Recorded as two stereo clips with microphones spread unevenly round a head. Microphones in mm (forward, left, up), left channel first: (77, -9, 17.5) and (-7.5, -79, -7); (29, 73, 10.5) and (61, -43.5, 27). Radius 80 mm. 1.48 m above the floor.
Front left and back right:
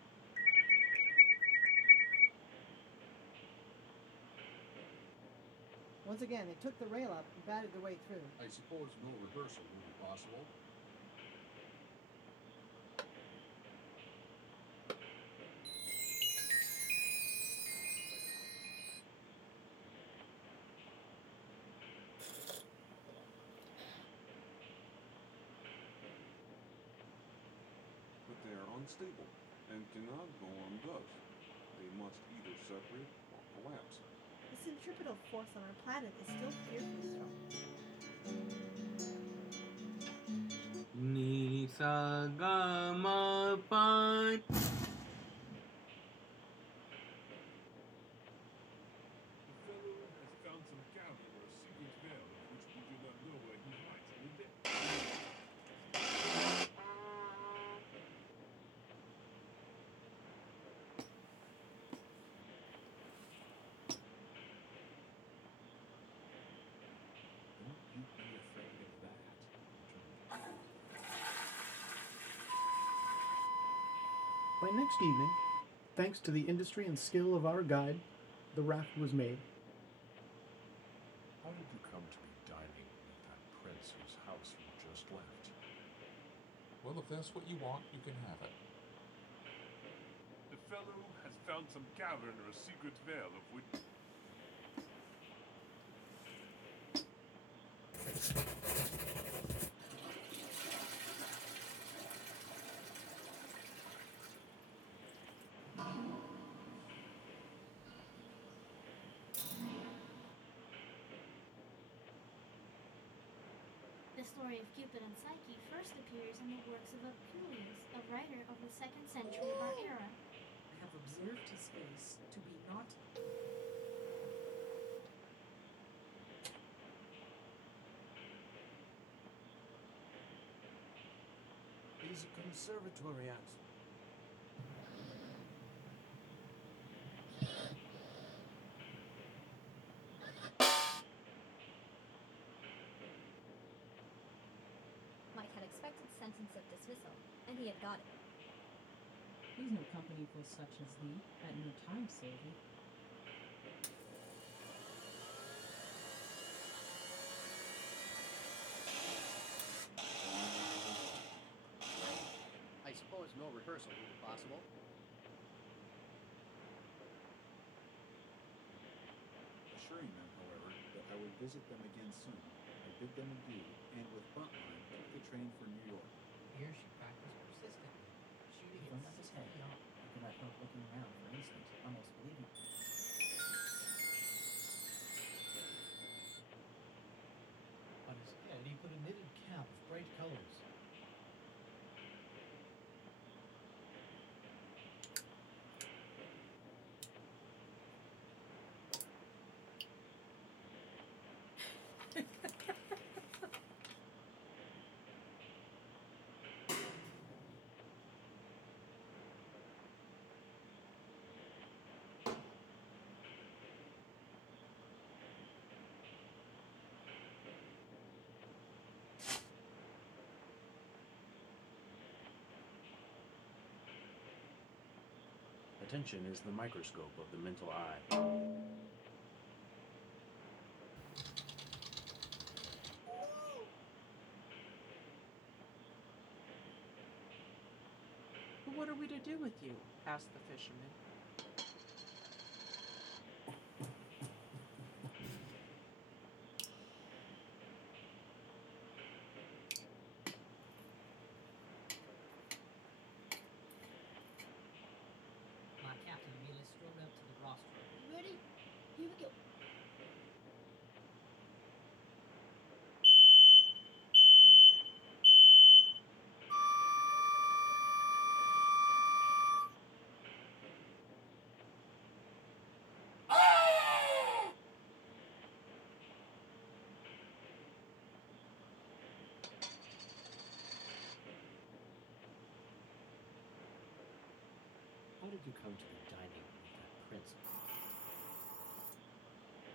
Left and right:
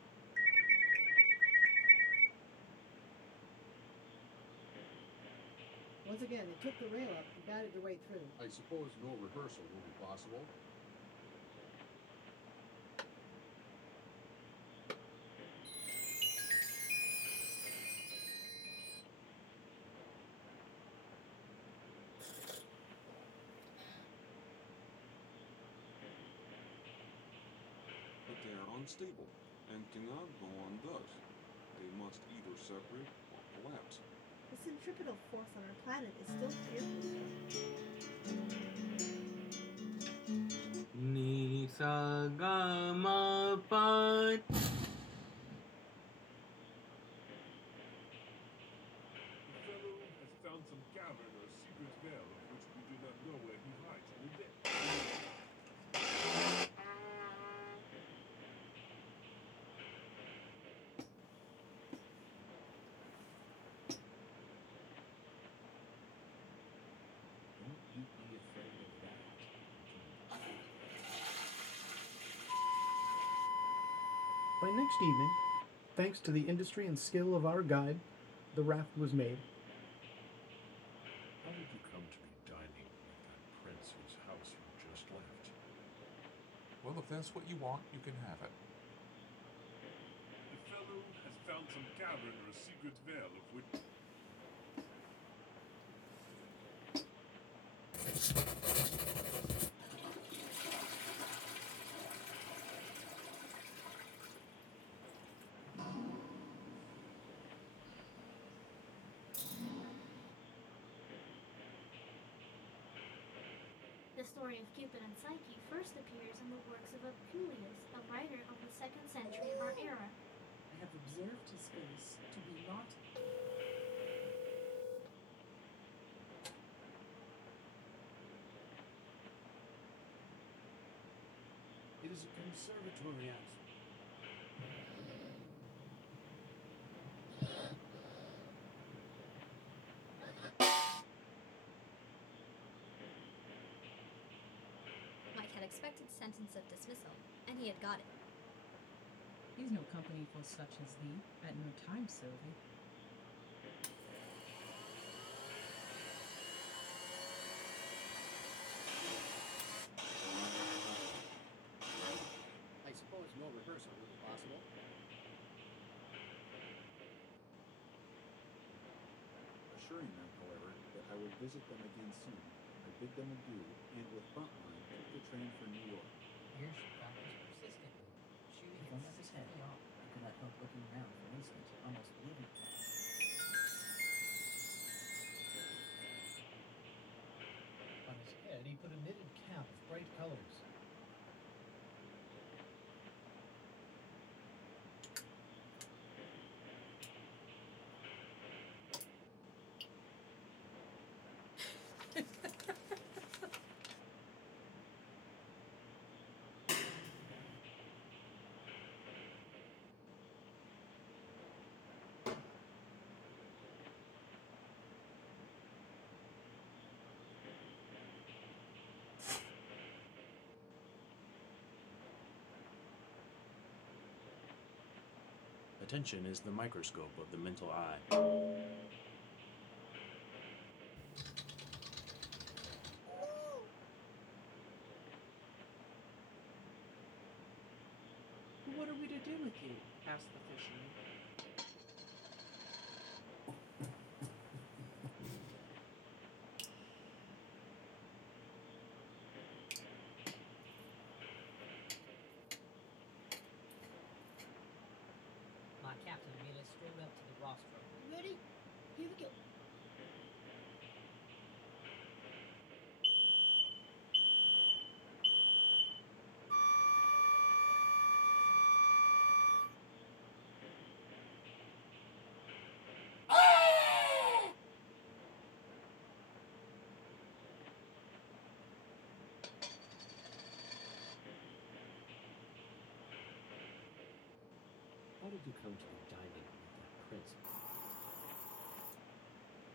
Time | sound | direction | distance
0.4 | an alarm | 15° right | 1.2 m
6.0 | a man speaking | 75° right | 0.6 m
8.4 | a man speaking | 145° right | 1.3 m
13.0 | a clap | 90° right | 1.1 m
15.7 | a chime | 130° right | 1.0 m
22.2 | a gasp | 125° right | 0.9 m
28.3 | a man speaking | 150° left | 0.8 m
34.5 | a woman speaking | 115° right | 1.0 m
36.3 | a guitar | 125° left | 1.1 m
40.9 | singing | 30° right | 0.7 m
44.5 | an explosion | 25° right | 0.6 m
49.5 | a man speaking | straight behind | 1.6 m
54.6 | a blender | 25° right | 0.7 m
56.8 | a trumpet | 145° left | 0.9 m
61.0 | a squeak | 100° right | 0.5 m
67.6 | a man speaking | 135° right | 1.1 m
70.3 | a toilet flushing | 35° right | 0.7 m
72.5 | a flute | 145° left | 1.0 m
74.6 | a man speaking | 10° right | 0.6 m
81.4 | a man speaking | 85° right | 1.1 m
86.8 | a woman speaking | 10° right | 0.8 m
90.5 | a man speaking | 65° right | 1.0 m
93.7 | a squeak | 80° right | 1.0 m
97.9 | writing | 70° left | 0.6 m
99.8 | a toilet flushing | straight behind | 1.1 m
105.6 | dripping | 120° right | 1.1 m
109.3 | a dropped coin | 90° right | 1.2 m
114.2 | a woman speaking | 170° right | 1.8 m
119.2 | a bird | 95° right | 0.9 m
120.7 | a woman speaking | 155° right | 1.3 m
123.2 | a phone ringing | 170° right | 1.2 m
126.4 | tearing paper | 155° right | 0.6 m
132.0 | a man speaking | 75° right | 0.9 m
134.6 | breathing | 140° right | 0.6 m
140.6 | a snare drum | 55° right | 0.8 m
145.3 | a woman speaking | 115° left | 0.7 m
149.6 | a woman speaking | 115° left | 1.2 m
153.8 | a blender | 145° right | 1.6 m
158.9 | a blender | 100° right | 1.5 m
162.8 | a man speaking | 40° right | 0.5 m
169.7 | a man speaking | 145° right | 1.1 m
176.5 | a man speaking | 165° right | 1.7 m
178.8 | a man speaking | straight behind | 1.4 m
182.6 | a chime | 105° right | 1.5 m
188.1 | a man speaking | 160° right | 1.7 m
195.0 | crushing | 160° right | 0.6 m
201.6 | a giggle | 5° left | 0.6 m
206.7 | a clap | 85° left | 0.7 m
212.3 | hammering | 85° right | 1.5 m
219.2 | a whoosh | 25° right | 0.6 m
225.8 | a man speaking | 130° left | 0.5 m
228.1 | a snare drum | 170° right | 1.3 m
231.0 | typing on a keyboard | 100° right | 1.7 m
233.1 | a bird | 165° right | 1.1 m
238.7 | a woman speaking | 60° right | 0.7 m
241.4 | a dropped coin | 90° right | 0.8 m
243.5 | knocking | 110° right | 1.3 m
245.2 | an explosion | 175° left | 1.2 m
246.6 | dripping | 95° right | 0.6 m
250.3 | chopping | 60° right | 1.2 m
255.8 | a man speaking | 170° right | 1.9 m
258.0 | a child speaking | 160° left | 0.8 m
263.0 | a fire alarm | 160° right | 1.3 m
266.5 | a flute | 80° right | 0.5 m
273.3 | a scream | 165° left | 1.1 m
279.4 | a dropped coin | 160° right | 1.9 m
285.2 | a man speaking | 150° right | 1.2 m
287.4 | a hiss | 155° right | 1.5 m